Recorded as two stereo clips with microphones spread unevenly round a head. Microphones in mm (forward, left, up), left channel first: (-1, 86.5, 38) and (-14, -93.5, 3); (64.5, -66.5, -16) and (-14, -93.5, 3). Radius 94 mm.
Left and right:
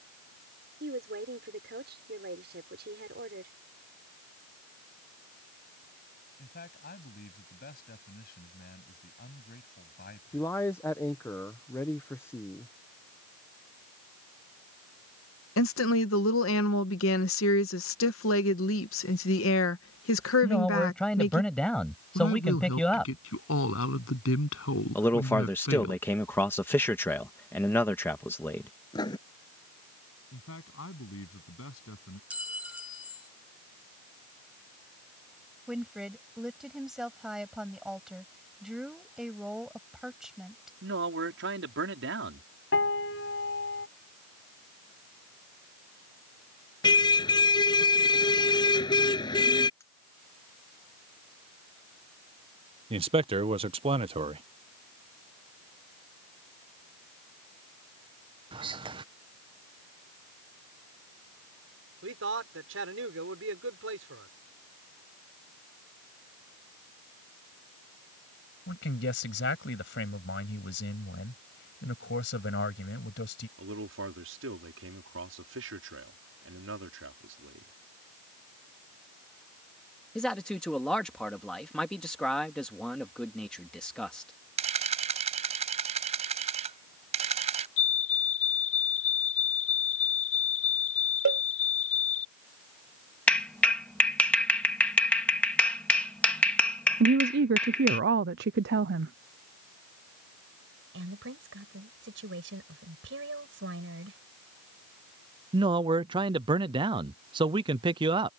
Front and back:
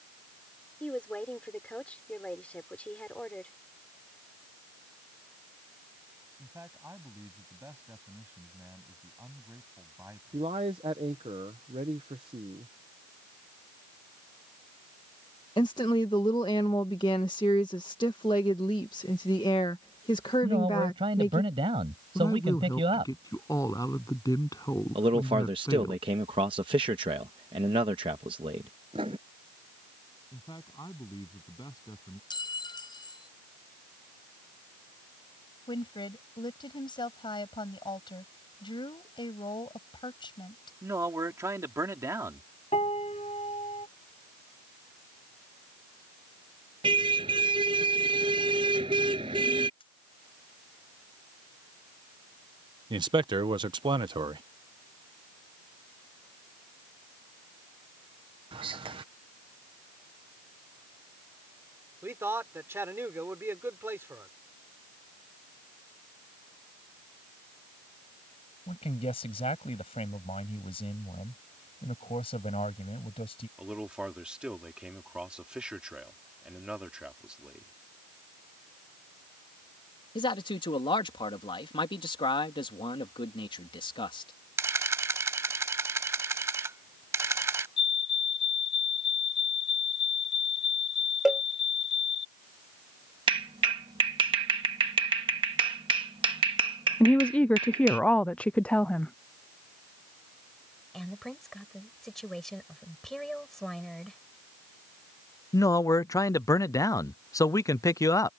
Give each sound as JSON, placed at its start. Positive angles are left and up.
{"t": 0.8, "sound": "a woman speaking", "azimuth_deg": -60}
{"t": 6.4, "sound": "a man speaking", "azimuth_deg": 120}
{"t": 10.3, "sound": "a man speaking", "azimuth_deg": 160}
{"t": 15.6, "sound": "a woman speaking", "azimuth_deg": 85}
{"t": 20.4, "sound": "a man speaking", "azimuth_deg": 170}
{"t": 22.1, "sound": "a woman speaking", "azimuth_deg": 90}
{"t": 24.9, "sound": "a man speaking", "azimuth_deg": 165}
{"t": 28.9, "sound": "writing", "azimuth_deg": 150}
{"t": 30.3, "sound": "a man speaking", "azimuth_deg": 90}
{"t": 32.3, "sound": "a clink", "azimuth_deg": -10}
{"t": 35.7, "sound": "a woman speaking", "azimuth_deg": -5}
{"t": 40.8, "sound": "a man speaking", "azimuth_deg": -115}
{"t": 42.7, "sound": "a piano", "azimuth_deg": 65}
{"t": 46.8, "sound": "a car horn", "azimuth_deg": 150}
{"t": 49.8, "sound": "cutlery clinking", "azimuth_deg": 10}
{"t": 52.9, "sound": "a man speaking", "azimuth_deg": -155}
{"t": 58.5, "sound": "whispering", "azimuth_deg": -155}
{"t": 62.0, "sound": "a man speaking", "azimuth_deg": -105}
{"t": 68.7, "sound": "a man speaking", "azimuth_deg": 60}
{"t": 73.6, "sound": "a man speaking", "azimuth_deg": -85}
{"t": 80.2, "sound": "a man speaking", "azimuth_deg": 0}
{"t": 84.6, "sound": "a camera shutter", "azimuth_deg": -145}
{"t": 87.8, "sound": "a fire alarm", "azimuth_deg": 75}
{"t": 91.2, "sound": "a cowbell", "azimuth_deg": -90}
{"t": 93.3, "sound": "a clap", "azimuth_deg": 165}
{"t": 97.0, "sound": "a woman speaking", "azimuth_deg": -60}
{"t": 100.9, "sound": "a woman speaking", "azimuth_deg": -70}
{"t": 105.5, "sound": "a man speaking", "azimuth_deg": -30}